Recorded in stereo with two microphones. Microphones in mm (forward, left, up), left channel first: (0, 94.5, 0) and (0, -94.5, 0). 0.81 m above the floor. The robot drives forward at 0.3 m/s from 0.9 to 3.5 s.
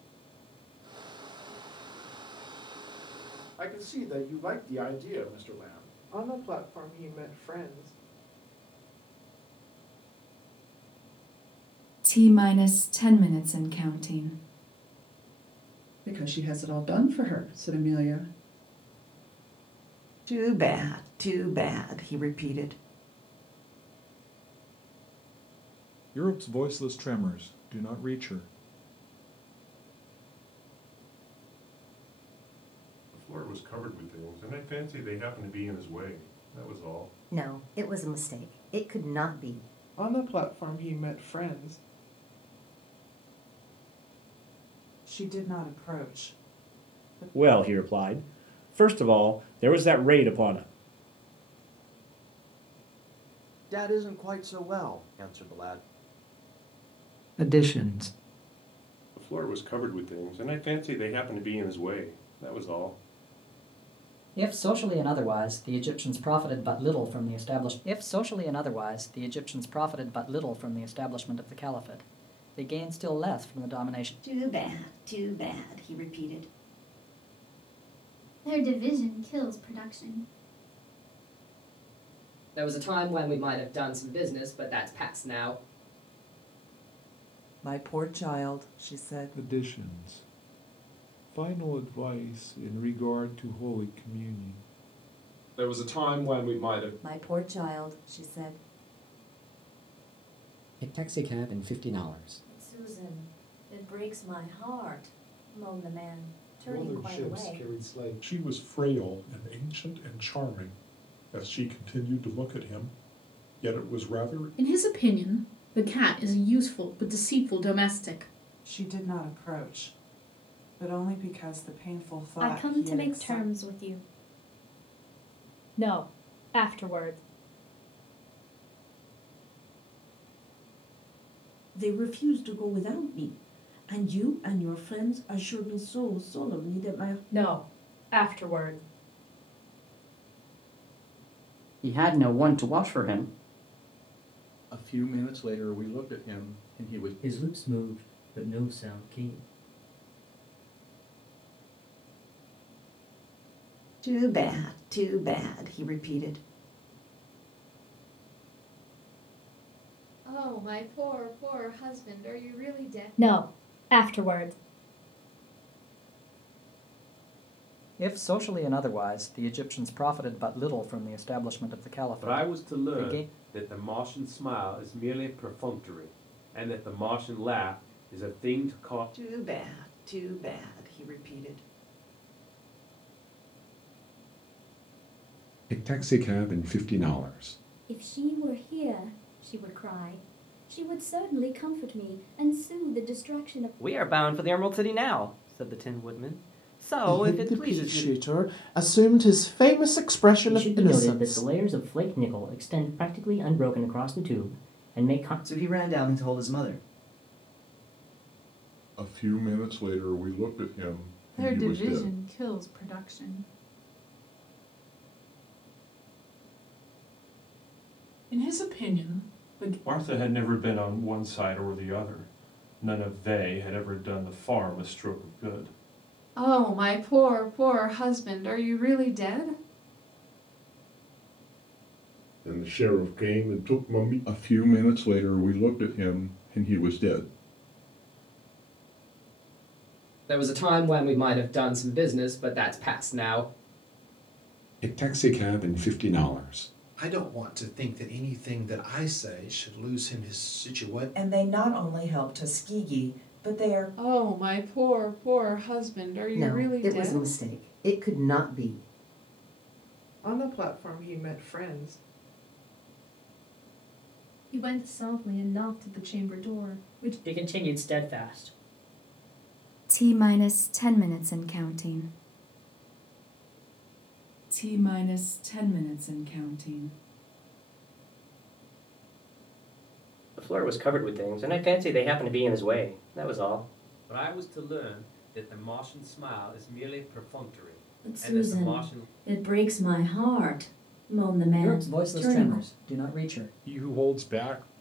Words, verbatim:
I can see that you like the idea, Mister Lamb. On the platform, he met friends. T minus ten minutes and counting. Because she has it all done for her, said Amelia. Too bad, too bad, he repeated. Europe's voiceless tremors do not reach her. The floor was covered with things, and I fancy they happened to be in his way. That was all. No, it was a mistake. It could not be. On the platform, he met friends. She did not approach. Well, he replied, first of all, there was that raid upon him. Dad isn't quite so well, answered the lad. Additions. The floor was covered with things, and I fancy they happened to be in his way. That was all. If socially and otherwise, the Egyptians profited but little from the establishment. If socially and otherwise, the Egyptians profited but little from the establishment of the caliphate, they gained still less from the domination. Too bad, too bad, he repeated. Their division kills production. There was a time when we might have done some business, but that's past now. My poor child, she said. Additions. Final advice in regard to Holy Communion. There was a time when we might have... My poor child, she said. A taxi cab and fifty dollars. Susan, it breaks my heart, moaned the man, turning quite away. Carried slaves. She was frail and ancient and charming as she continued to look at him, yet it was rather... In his opinion, the cat is a useful but deceitful domestic. She did not approach, but only because the painful thought... I come to make terms with you. No, afterward. They refused to go without me, and you and your friends assured me so solemnly that my... No, afterward. He had no one to watch for him. A few minutes later, we looked at him, and he was... His lips moved, but no sound came. Too bad, too bad, he repeated. Oh, my poor, poor husband, are you really dead? No, afterward. If socially and otherwise, the Egyptians profited but little from the establishment of the caliphate. But I was to learn that the Martian smile is merely perfunctory, and that the Martian laugh is a thing to call... Too bad, too bad, he repeated. A taxi cab and fifty dollars. If she were here, she would cry. She would certainly comfort me and soothe the distraction of... We are bound for the Emerald City now, said the Tin Woodman. So, if it pleases you... The peach shooter assumed his famous expression of innocence. It should be noted that the layers of flake nickel extend practically unbroken across the tube and make... Con so he ran down and told his mother. A few minutes later, we looked at him, and Their he was dead. Their division kills production. In his opinion, the... Martha had never been on one side or the other. None of they had ever done the farm a stroke of good. Oh, my poor, poor husband, are you really dead? And the sheriff came and took Mummy. A few minutes later, we looked at him, and he was dead. There was a time when we might have done some business, but that's past now. A taxi cab and fifty dollars. I don't want to think that anything that I say should lose him his situation. And they not only helped Tuskegee, but they are... Oh, my poor, poor husband, are you no, really dead? No, it was a mistake. It could not be. On the platform, he met friends. He went softly and knocked at the chamber door, which... He continued steadfast. T minus ten minutes and counting. T minus ten minutes and counting. The floor was covered with things, and I fancy they happened to be in his way. That was all. But I was to learn that the Martian smile is merely perfunctory. But Susan, Martian... it breaks my heart, moaned the man. Europe's voiceless tremors do not reach her. He who holds back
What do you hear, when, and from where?
3.6 s a man speaking: 15° right (ahead or behind), 1.9 m
6.1 s a woman speaking: 5° right (ahead or behind), 1.9 m
12.0 s a woman speaking: 20° left (ahead or behind), 0.9 m
16.1 s a woman speaking: 45° right (ahead or behind), 1.2 m
20.3 s a woman speaking: 10° right (ahead or behind), 0.7 m
26.1 s a man speaking: 10° left (ahead or behind), 0.5 m
33.1 s a man speaking: 15° right (ahead or behind), 2.5 m
37.3 s a woman speaking: 10° right (ahead or behind), 0.8 m
40.0 s a woman speaking: 35° left (ahead or behind), 0.8 m
45.1 s a woman speaking: 20° left (ahead or behind), 0.9 m
47.4 s a man speaking: 45° right (ahead or behind), 0.6 m
53.7 s a man speaking: 20° right (ahead or behind), 0.6 m
57.4 s a man speaking: centre (ahead or behind), 0.6 m
59.2 s a man speaking: 35° left (ahead or behind), 0.8 m
64.4 s a man speaking: 30° right (ahead or behind), 0.8 m
67.8 s a man speaking: centre (ahead or behind), 0.7 m
74.2 s a woman speaking: 40° left (ahead or behind), 1.5 m
78.5 s a woman speaking: 20° left (ahead or behind), 1.9 m
82.6 s a man speaking: 35° right (ahead or behind), 1.5 m
87.6 s a woman speaking: 15° left (ahead or behind), 0.7 m
89.3 s a man speaking: 40° left (ahead or behind), 0.5 m
95.6 s a man speaking: 20° right (ahead or behind), 2 m
97.0 s a woman speaking: 15° right (ahead or behind), 1.0 m
100.8 s a man speaking: 25° right (ahead or behind), 0.5 m
102.5 s a woman speaking: 15° right (ahead or behind), 2 m
106.7 s a man speaking: 35° left (ahead or behind), 1.9 m
108.2 s a man speaking: 30° left (ahead or behind), 1.1 m
114.6 s a woman speaking: 55° left (ahead or behind), 1.0 m
118.7 s a woman speaking: 10° left (ahead or behind), 2 m
122.4 s a woman speaking: 35° left (ahead or behind), 0.7 m
125.8 s a woman speaking: 35° left (ahead or behind), 0.7 m
131.8 s a woman speaking: 35° left (ahead or behind), 1.2 m
137.3 s a woman speaking: 50° left (ahead or behind), 1.4 m
141.8 s a woman speaking: 15° right (ahead or behind), 0.9 m
144.7 s a man speaking: 20° left (ahead or behind), 0.9 m
147.2 s a man speaking: 50° left (ahead or behind), 2 m
154.0 s a woman speaking: 15° left (ahead or behind), 0.9 m
160.2 s a woman speaking: 55° right (ahead or behind), 1.6 m
163.2 s a woman speaking: 40° left (ahead or behind), 0.6 m
168.0 s a man speaking: 15° left (ahead or behind), 0.6 m
172.2 s a man speaking: 10° right (ahead or behind), 0.7 m
179.1 s a woman speaking: centre (ahead or behind), 2.0 m
185.7 s a man speaking: 5° left (ahead or behind), 0.5 m
187.9 s a woman speaking: 45° right (ahead or behind), 1.2 m
193.8 s a man speaking: 5° left (ahead or behind), 0.5 m
197.1 s a woman speaking: 25° left (ahead or behind), 0.5 m
200.5 s a man speaking: 5° right (ahead or behind), 0.7 m
205.4 s a man speaking: 15° left (ahead or behind), 1.2 m
209.0 s a man speaking: 25° right (ahead or behind), 0.7 m
211.4 s a woman speaking: 15° left (ahead or behind), 0.9 m
218.3 s a woman speaking: 15° right (ahead or behind), 2 m
219.8 s a man speaking: 25° left (ahead or behind), 1.9 m
226.4 s a woman speaking: centre (ahead or behind), 1.6 m
232.4 s a man speaking: 65° right (ahead or behind), 1.2 m
234.3 s a man speaking: 55° left (ahead or behind), 0.6 m
240.3 s a man speaking: 35° right (ahead or behind), 1.5 m
244.8 s a man speaking: 40° left (ahead or behind), 0.9 m
247.0 s a man speaking: 50° right (ahead or behind), 1.4 m
251.2 s a woman speaking: 60° right (ahead or behind), 1.8 m
254.0 s a woman speaking: 45° right (ahead or behind), 0.7 m
256.4 s a woman speaking: 15° right (ahead or behind), 1.1 m
260.2 s a woman speaking: 60° left (ahead or behind), 1.1 m
264.5 s a woman speaking: 50° left (ahead or behind), 2 m
267.2 s a man speaking: 55° right (ahead or behind), 1.5 m
269.9 s a woman speaking: 15° left (ahead or behind), 0.5 m
274.5 s a woman speaking: 30° left (ahead or behind), 1.5 m
280.4 s a man speaking: 5° right (ahead or behind), 1.9 m
284.1 s a man speaking: 60° left (ahead or behind), 1.1 m
288.0 s a woman speaking: 55° right (ahead or behind), 1.6 m
291.6 s a man speaking: 20° left (ahead or behind), 0.7 m
293.7 s a man speaking: 5° left (ahead or behind), 0.7 m